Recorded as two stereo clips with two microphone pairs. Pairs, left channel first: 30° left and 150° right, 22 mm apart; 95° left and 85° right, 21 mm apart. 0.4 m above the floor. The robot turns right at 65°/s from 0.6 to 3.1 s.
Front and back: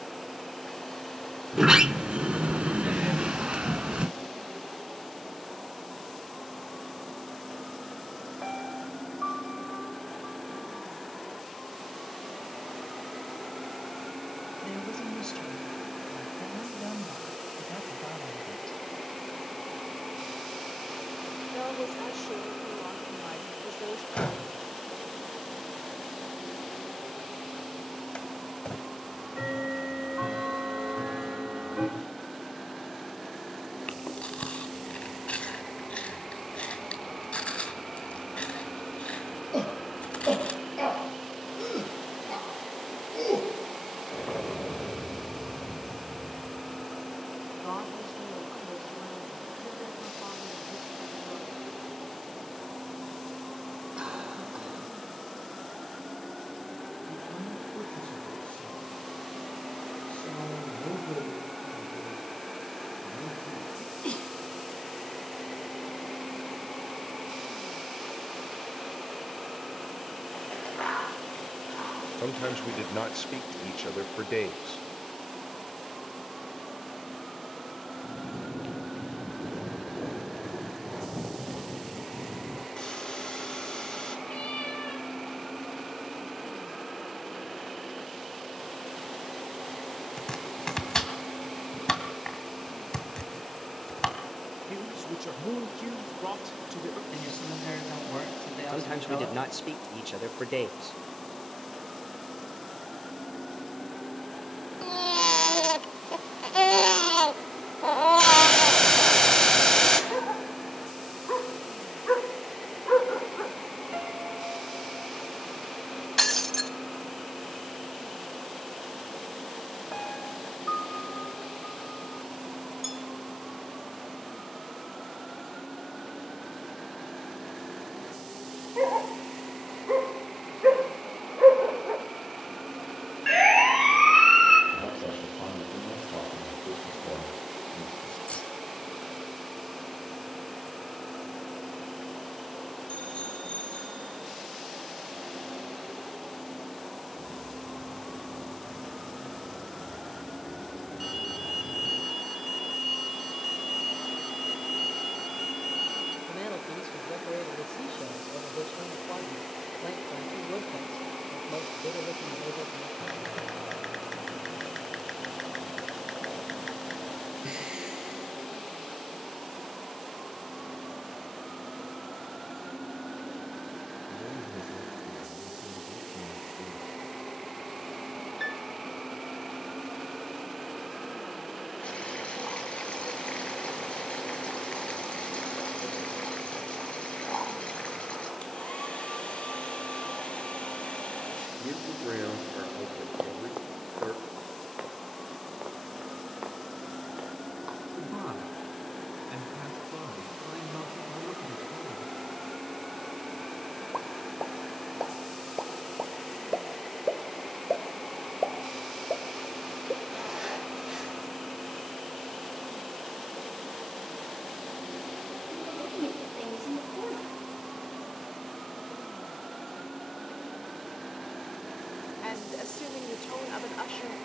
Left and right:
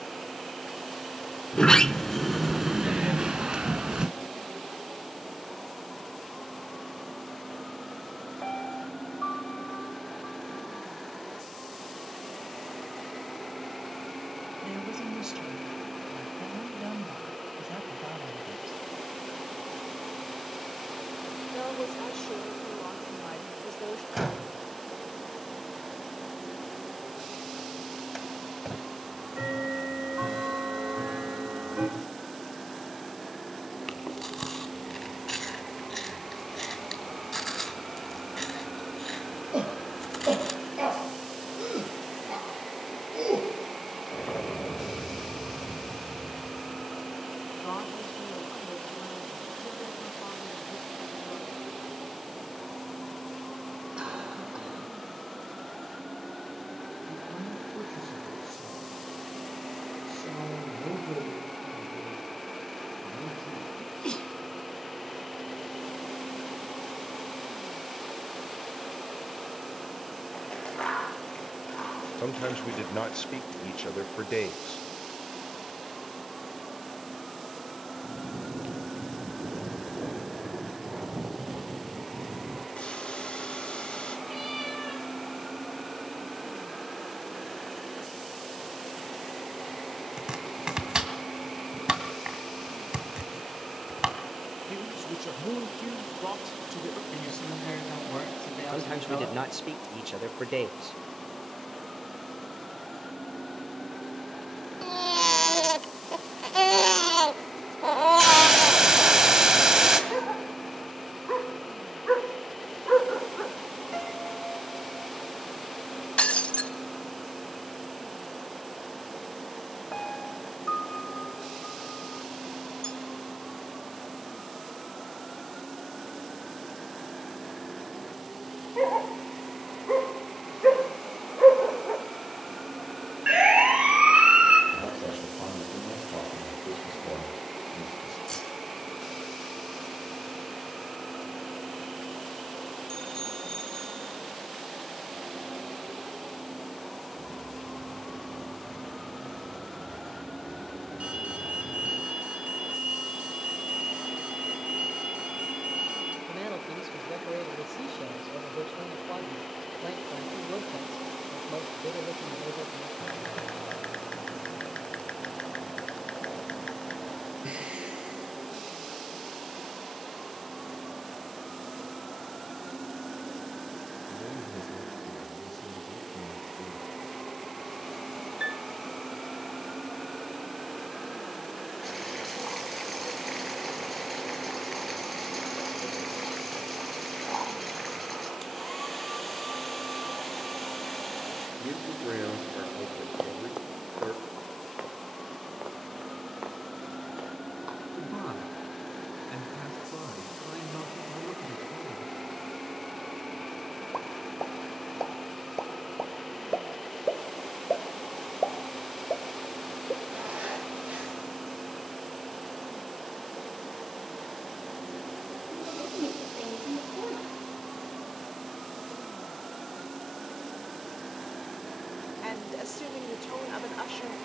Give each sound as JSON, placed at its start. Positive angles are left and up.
{"t": 1.5, "sound": "a sliding door", "azimuth_deg": 140, "distance_m": 0.5}
{"t": 8.4, "sound": "a piano", "azimuth_deg": 130, "distance_m": 2.0}
{"t": 14.6, "sound": "a woman speaking", "azimuth_deg": -25, "distance_m": 2.0}
{"t": 21.5, "sound": "a woman speaking", "azimuth_deg": 105, "distance_m": 1.4}
{"t": 24.1, "sound": "a door slam", "azimuth_deg": 5, "distance_m": 2.0}
{"t": 29.0, "sound": "ticking", "azimuth_deg": -75, "distance_m": 6.5}
{"t": 33.9, "sound": "chewing", "azimuth_deg": 20, "distance_m": 2.5}
{"t": 39.5, "sound": "a shout", "azimuth_deg": -35, "distance_m": 7.5}
{"t": 44.1, "sound": "an explosion", "azimuth_deg": 100, "distance_m": 0.9}
{"t": 47.6, "sound": "a woman speaking", "azimuth_deg": 110, "distance_m": 3.0}
{"t": 54.0, "sound": "a cough", "azimuth_deg": -110, "distance_m": 5.5}
{"t": 57.1, "sound": "a woman speaking", "azimuth_deg": 15, "distance_m": 8.0}
{"t": 63.8, "sound": "a sneeze", "azimuth_deg": 55, "distance_m": 4.0}
{"t": 70.3, "sound": "scissors", "azimuth_deg": 50, "distance_m": 7.0}
{"t": 72.2, "sound": "a man speaking", "azimuth_deg": 85, "distance_m": 0.9}
{"t": 78.0, "sound": "snoring", "azimuth_deg": -75, "distance_m": 3.5}
{"t": 82.7, "sound": "boiling", "azimuth_deg": 80, "distance_m": 6.5}
{"t": 84.3, "sound": "a cat meowing", "azimuth_deg": 10, "distance_m": 3.5}
{"t": 90.2, "sound": "chopping", "azimuth_deg": -30, "distance_m": 2.0}
{"t": 94.7, "sound": "a man speaking", "azimuth_deg": -130, "distance_m": 0.9}
{"t": 97.1, "sound": "a man speaking", "azimuth_deg": 65, "distance_m": 4.0}
{"t": 98.7, "sound": "a man speaking", "azimuth_deg": -45, "distance_m": 0.9}
{"t": 104.8, "sound": "a baby crying", "azimuth_deg": 40, "distance_m": 0.5}
{"t": 108.2, "sound": "a hiss", "azimuth_deg": -25, "distance_m": 3.0}
{"t": 110.1, "sound": "a dog barking", "azimuth_deg": 35, "distance_m": 1.3}
{"t": 113.9, "sound": "a piano", "azimuth_deg": -165, "distance_m": 3.0}
{"t": 116.2, "sound": "breaking glass", "azimuth_deg": 100, "distance_m": 0.5}
{"t": 119.9, "sound": "a piano", "azimuth_deg": 65, "distance_m": 1.5}
{"t": 122.8, "sound": "a bell", "azimuth_deg": 130, "distance_m": 1.4}
{"t": 128.8, "sound": "a dog barking", "azimuth_deg": 180, "distance_m": 1.9}
{"t": 133.3, "sound": "a siren", "azimuth_deg": -45, "distance_m": 5.5}
{"t": 134.7, "sound": "a man speaking", "azimuth_deg": -5, "distance_m": 10.0}
{"t": 138.3, "sound": "keys jangling", "azimuth_deg": 40, "distance_m": 3.0}
{"t": 142.9, "sound": "a bicycle bell", "azimuth_deg": 50, "distance_m": 7.0}
{"t": 147.2, "sound": "footsteps", "azimuth_deg": -55, "distance_m": 8.5}
{"t": 151.0, "sound": "an alarm", "azimuth_deg": -60, "distance_m": 4.0}
{"t": 156.3, "sound": "a man speaking", "azimuth_deg": 0, "distance_m": 1.2}
{"t": 163.0, "sound": "typing on a keyboard", "azimuth_deg": 120, "distance_m": 0.9}
{"t": 167.4, "sound": "breathing", "azimuth_deg": -95, "distance_m": 4.0}
{"t": 174.1, "sound": "a man speaking", "azimuth_deg": 165, "distance_m": 3.5}
{"t": 178.4, "sound": "a piano", "azimuth_deg": -75, "distance_m": 1.2}
{"t": 181.8, "sound": "boiling", "azimuth_deg": 10, "distance_m": 6.0}
{"t": 188.4, "sound": "a hair dryer", "azimuth_deg": 15, "distance_m": 3.5}
{"t": 191.6, "sound": "a man speaking", "azimuth_deg": -110, "distance_m": 5.5}
{"t": 193.1, "sound": "running footsteps", "azimuth_deg": -150, "distance_m": 0.6}
{"t": 197.9, "sound": "a man speaking", "azimuth_deg": 155, "distance_m": 4.5}
{"t": 203.9, "sound": "a pop", "azimuth_deg": 155, "distance_m": 2.0}
{"t": 210.1, "sound": "a zipper", "azimuth_deg": -80, "distance_m": 8.5}
{"t": 215.5, "sound": "a woman speaking", "azimuth_deg": -65, "distance_m": 8.5}
{"t": 222.2, "sound": "a woman speaking", "azimuth_deg": 30, "distance_m": 1.2}